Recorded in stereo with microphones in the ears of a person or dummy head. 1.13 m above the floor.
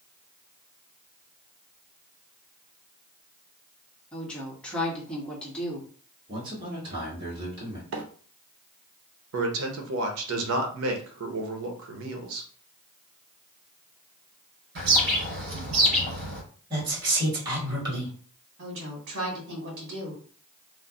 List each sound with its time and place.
4.1 s a woman speaking: 5° left (ahead or behind), 1.6 m
6.3 s a man speaking: 30° right (ahead or behind), 2 m
7.9 s a microwave: 75° right (ahead or behind), 0.6 m
9.3 s a man speaking: 70° right (ahead or behind), 0.8 m
14.8 s a bird: 65° right (ahead or behind), 2 m
16.7 s a woman speaking: 25° right (ahead or behind), 2 m
18.6 s a woman speaking: 70° right (ahead or behind), 2 m